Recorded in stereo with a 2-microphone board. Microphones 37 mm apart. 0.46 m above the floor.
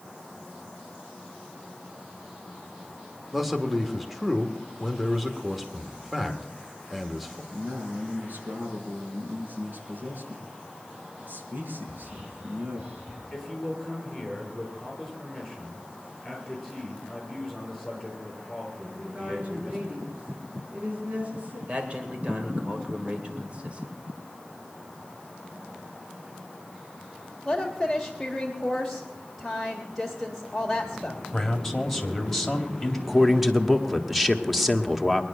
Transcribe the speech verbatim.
Thus, a belief is true when there is a corresponding fact and is false. No, indescribable and easy possession. Species. No. If you will come here with Papa's permission, after tea, my views on the subject of equality will be able to ladies. It is necessary. That gently done, called to him Rachel and Sissy. Let him finish figuring course, time, distance, all that stuff. Perhaps also there was some... According to the booklet, the ship was simple to operate.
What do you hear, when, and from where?
3.3 s a man speaking: 5° right (ahead or behind), 1.5 m
7.5 s a man speaking: 65° right (ahead or behind), 4.5 m
11.8 s whispering: 10° right (ahead or behind), 7 m
13.3 s a man speaking: 5° left (ahead or behind), 7.5 m
18.8 s a woman speaking: 35° right (ahead or behind), 7 m
21.7 s a man speaking: 35° right (ahead or behind), 1.8 m
27.4 s a woman speaking: 5° left (ahead or behind), 1.7 m
31.3 s a man speaking: 5° left (ahead or behind), 2.5 m
33.1 s a man speaking: 5° right (ahead or behind), 1.2 m